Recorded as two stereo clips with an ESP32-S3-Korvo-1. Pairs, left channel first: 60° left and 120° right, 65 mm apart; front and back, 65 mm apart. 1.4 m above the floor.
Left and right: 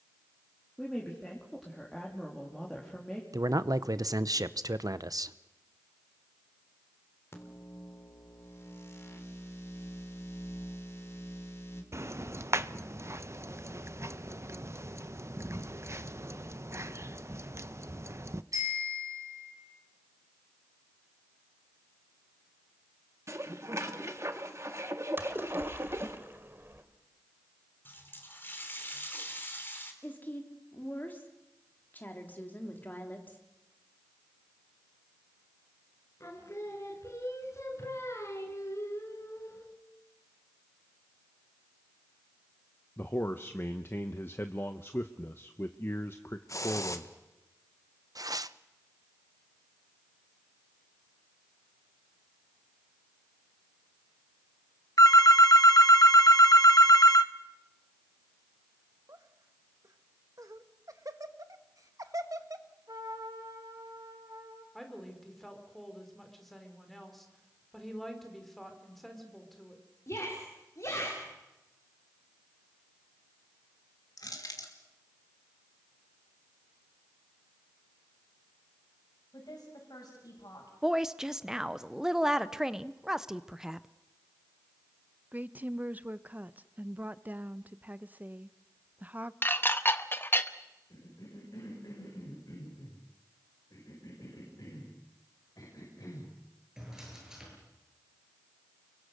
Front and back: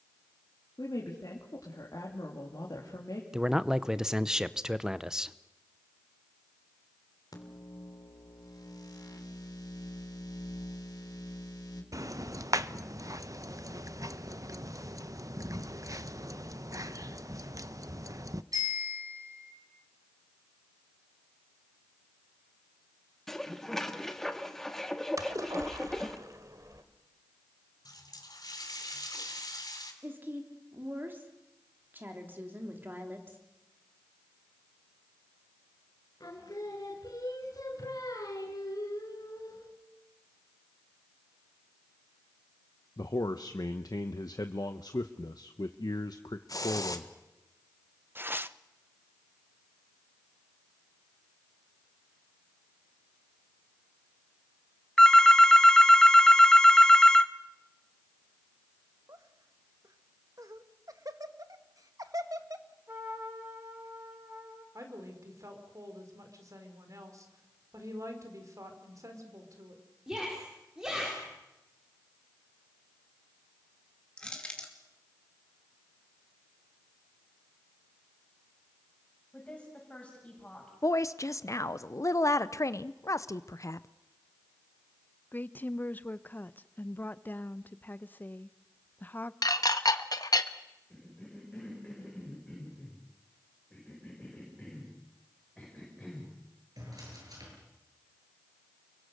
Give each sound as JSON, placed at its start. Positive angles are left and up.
{"t": 0.8, "sound": "a woman speaking", "azimuth_deg": -30, "distance_m": 3.0}
{"t": 3.3, "sound": "a man speaking", "azimuth_deg": -100, "distance_m": 0.8}
{"t": 7.3, "sound": "a microwave", "azimuth_deg": 10, "distance_m": 3.0}
{"t": 11.9, "sound": "ticking", "azimuth_deg": -160, "distance_m": 0.7}
{"t": 18.5, "sound": "a bicycle bell", "azimuth_deg": -155, "distance_m": 7.5}
{"t": 23.3, "sound": "dishes clattering", "azimuth_deg": -85, "distance_m": 1.5}
{"t": 25.2, "sound": "a splash", "azimuth_deg": -170, "distance_m": 1.9}
{"t": 27.9, "sound": "a running tap", "azimuth_deg": 0, "distance_m": 3.0}
{"t": 30.0, "sound": "a woman speaking", "azimuth_deg": 120, "distance_m": 3.5}
{"t": 36.2, "sound": "singing", "azimuth_deg": 15, "distance_m": 3.5}
{"t": 43.0, "sound": "a man speaking", "azimuth_deg": 5, "distance_m": 0.9}
{"t": 46.5, "sound": "a hiss", "azimuth_deg": 25, "distance_m": 1.5}
{"t": 48.1, "sound": "tearing paper", "azimuth_deg": -125, "distance_m": 0.6}
{"t": 55.0, "sound": "a phone ringing", "azimuth_deg": 80, "distance_m": 0.9}
{"t": 59.1, "sound": "laughter", "azimuth_deg": -150, "distance_m": 1.6}
{"t": 62.9, "sound": "a trumpet", "azimuth_deg": -130, "distance_m": 5.0}
{"t": 64.8, "sound": "a woman speaking", "azimuth_deg": 145, "distance_m": 4.0}
{"t": 70.1, "sound": "a shout", "azimuth_deg": 100, "distance_m": 4.5}
{"t": 74.2, "sound": "crushing", "azimuth_deg": 75, "distance_m": 3.0}
{"t": 79.3, "sound": "a woman speaking", "azimuth_deg": 75, "distance_m": 7.0}
{"t": 80.8, "sound": "a woman speaking", "azimuth_deg": -40, "distance_m": 0.6}
{"t": 85.3, "sound": "a woman speaking", "azimuth_deg": -60, "distance_m": 0.8}
{"t": 89.4, "sound": "dishes clattering", "azimuth_deg": 5, "distance_m": 1.1}
{"t": 90.9, "sound": "a cough", "azimuth_deg": 85, "distance_m": 6.5}
{"t": 96.8, "sound": "a drawer", "azimuth_deg": 155, "distance_m": 9.5}